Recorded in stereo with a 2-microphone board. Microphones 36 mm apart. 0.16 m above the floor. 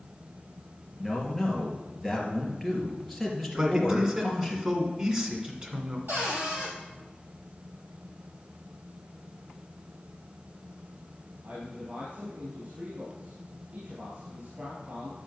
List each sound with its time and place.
1.0 s a man speaking: 5° right (ahead or behind), 3 m
3.6 s a man speaking: 30° right (ahead or behind), 1.8 m
6.1 s a cupboard door: 75° right (ahead or behind), 5.5 m
11.4 s a man speaking: 50° right (ahead or behind), 3 m